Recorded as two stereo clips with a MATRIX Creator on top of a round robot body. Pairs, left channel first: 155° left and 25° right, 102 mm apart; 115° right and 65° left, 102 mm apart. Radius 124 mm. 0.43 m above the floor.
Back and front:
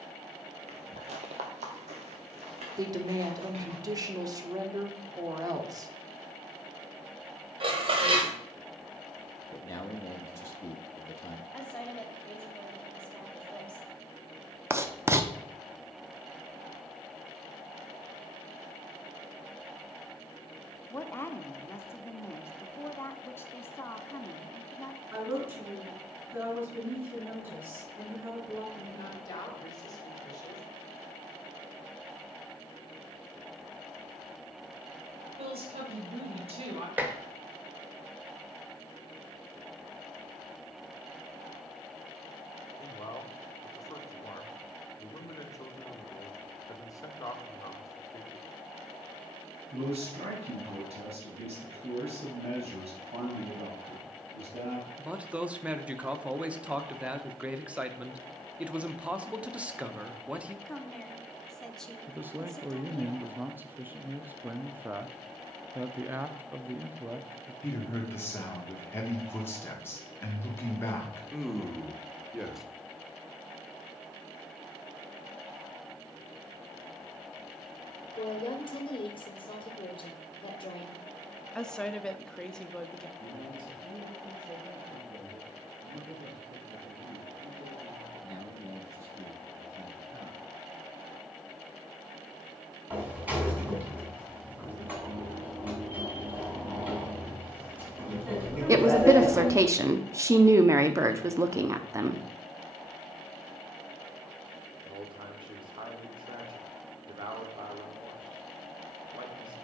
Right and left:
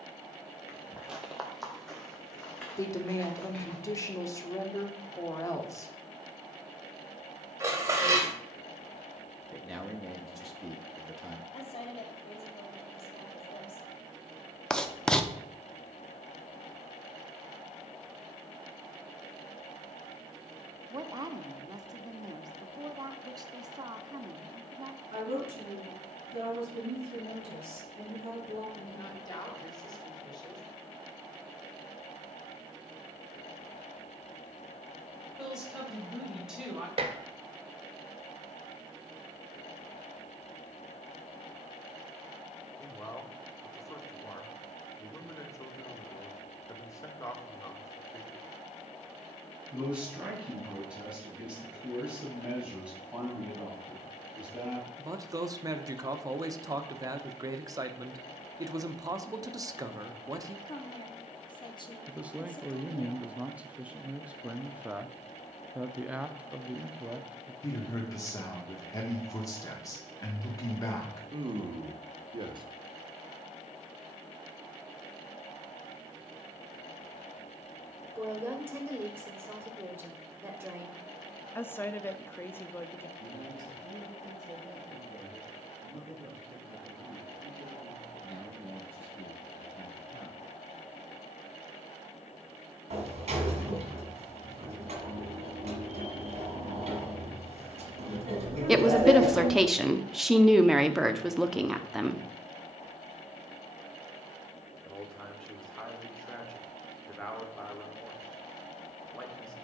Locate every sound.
0.7 s footsteps: straight ahead, 0.6 m; by 3.8 s 35° right, 3 m
2.8 s a woman speaking: 65° right, 1.5 m
7.6 s dishes clattering: 5° left, 1.7 m
9.5 s a man speaking: 150° left, 1.2 m
11.5 s a woman speaking: 125° right, 2.5 m
14.7 s writing: 40° right, 1.0 m
20.9 s a woman speaking: 100° left, 1.1 m
25.1 s a woman speaking: 45° left, 5.5 m
28.7 s a woman speaking: 155° right, 2.5 m
35.4 s a woman speaking: 15° right, 3 m
37.0 s dishes clattering: 50° left, 1.4 m
42.8 s a man speaking: 160° right, 1.5 m
49.7 s a man speaking: 15° right, 4 m
55.0 s a man speaking: 45° left, 1.0 m
60.6 s a woman speaking: 120° right, 1.2 m
62.1 s a man speaking: 10° left, 0.7 m
67.6 s a man speaking: 145° right, 1.6 m
71.3 s a man speaking: 65° left, 1.3 m
78.2 s a woman speaking: 135° left, 1.3 m
81.5 s a woman speaking: 130° right, 0.8 m
83.2 s a man speaking: 15° left, 3.5 m
88.1 s a man speaking: 35° left, 5.5 m
92.9 s a sliding door: 55° left, 1.7 m
98.7 s a woman speaking: 20° right, 0.8 m
104.8 s a man speaking: 35° right, 1.9 m